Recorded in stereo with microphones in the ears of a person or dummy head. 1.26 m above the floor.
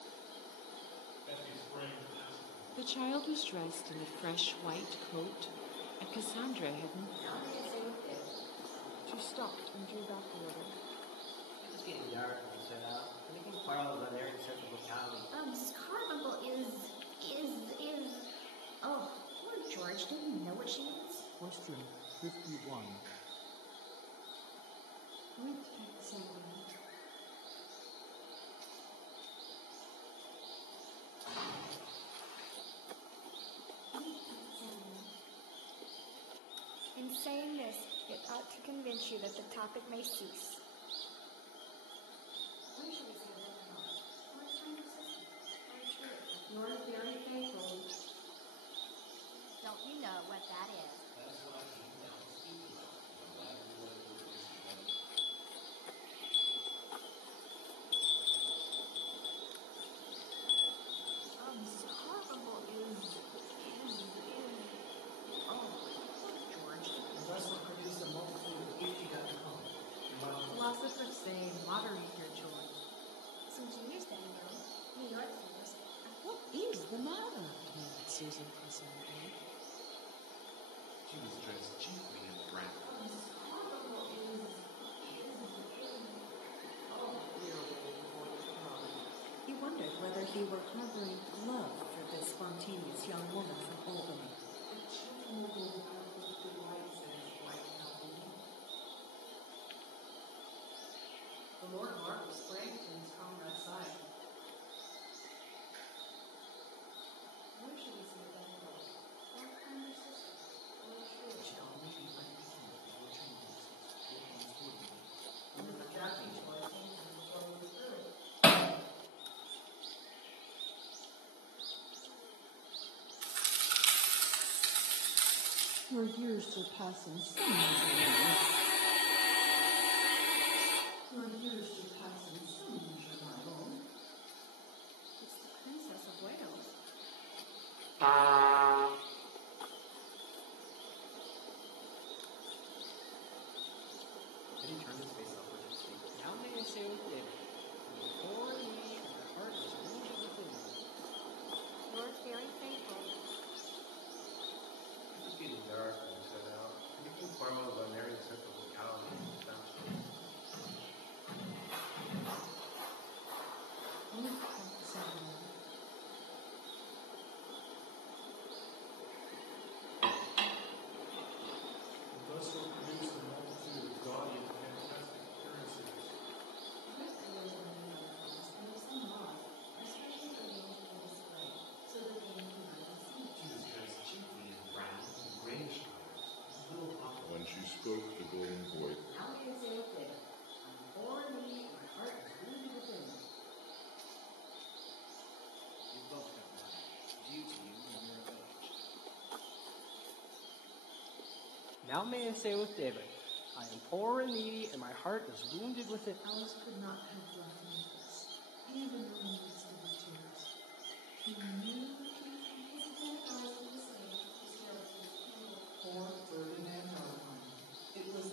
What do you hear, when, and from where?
1.3 s a man speaking: 55° left (ahead or behind), 6 m; by 2.7 s 60° left (ahead or behind), 5 m
2.8 s a woman speaking: 40° left (ahead or behind), 0.5 m
7.2 s a man speaking: 55° left (ahead or behind), 3.5 m
9.1 s a woman speaking: 25° left (ahead or behind), 0.5 m
11.6 s a man speaking: 40° left (ahead or behind), 1.7 m
15.3 s a woman speaking: 65° right (ahead or behind), 1.1 m
21.4 s a man speaking: 20° right (ahead or behind), 0.5 m
25.4 s a woman speaking: 50° right (ahead or behind), 0.9 m
31.2 s a splash: 85° left, 6 m
33.9 s a woman speaking: 55° left (ahead or behind), 2 m
37.0 s a woman speaking: 50° right (ahead or behind), 0.7 m
42.7 s a woman speaking: 85° left, 2.5 m
46.5 s a woman speaking: 65° left (ahead or behind), 1.6 m
49.6 s a woman speaking: 75° right (ahead or behind), 0.5 m
51.1 s a man speaking: 40° right (ahead or behind), 4 m
54.9 s a bell: 45° left (ahead or behind), 1.5 m
61.4 s a woman speaking: 75° right (ahead or behind), 0.9 m
67.1 s a man speaking: 25° left (ahead or behind), 2 m
68.8 s a man speaking: 55° left (ahead or behind), 3.5 m
70.5 s a woman speaking: 70° left (ahead or behind), 1.1 m
73.5 s a woman speaking: 50° right (ahead or behind), 1.0 m
76.2 s a woman speaking: 25° right (ahead or behind), 0.7 m
81.1 s a man speaking: 50° left (ahead or behind), 1.7 m
82.8 s a woman speaking: 60° right (ahead or behind), 4.5 m
87.4 s a woman speaking: centre (ahead or behind), 1.1 m
89.5 s a woman speaking: 40° left (ahead or behind), 1.0 m
94.7 s a woman speaking: 60° left (ahead or behind), 5 m
101.6 s a woman speaking: 15° right (ahead or behind), 3 m
107.6 s a woman speaking: 25° right (ahead or behind), 2.5 m
111.4 s a man speaking: 65° left (ahead or behind), 1.5 m
115.5 s a woman speaking: 80° left, 5 m
118.4 s hammering: 5° left (ahead or behind), 1.1 m
123.2 s a crack: 60° right (ahead or behind), 1.4 m
125.9 s a woman speaking: 20° right (ahead or behind), 0.5 m
127.4 s a blender: 40° left (ahead or behind), 3.5 m
131.1 s a woman speaking: 30° left (ahead or behind), 2.5 m
135.2 s a woman speaking: 80° left, 1.4 m
138.0 s a trumpet: 50° right (ahead or behind), 0.6 m
144.6 s a man speaking: 5° left (ahead or behind), 1.0 m
146.1 s a man speaking: 35° left (ahead or behind), 0.7 m
151.9 s a woman speaking: 10° right (ahead or behind), 0.7 m
155.1 s a man speaking: 65° left (ahead or behind), 2 m
159.1 s a rattle: 85° left, 6 m
161.5 s footsteps: 15° right (ahead or behind), 2 m; by 165.1 s 50° left (ahead or behind), 3 m
164.1 s a woman speaking: 15° right (ahead or behind), 1.1 m
170.0 s dishes clattering: 50° right (ahead or behind), 0.6 m
172.1 s a man speaking: 55° left (ahead or behind), 2.5 m
176.8 s a woman speaking: 85° right, 4 m
183.3 s a man speaking: 55° left (ahead or behind), 4 m
187.2 s a man speaking: 45° left (ahead or behind), 1.0 m
189.1 s a man speaking: 65° left (ahead or behind), 1.8 m
195.9 s a man speaking: 55° left (ahead or behind), 1.2 m
201.8 s a man speaking: 15° left (ahead or behind), 0.5 m
206.2 s a woman speaking: 70° right (ahead or behind), 1.8 m
212.7 s a woman speaking: 80° left, 5 m
215.8 s a woman speaking: 55° right (ahead or behind), 2 m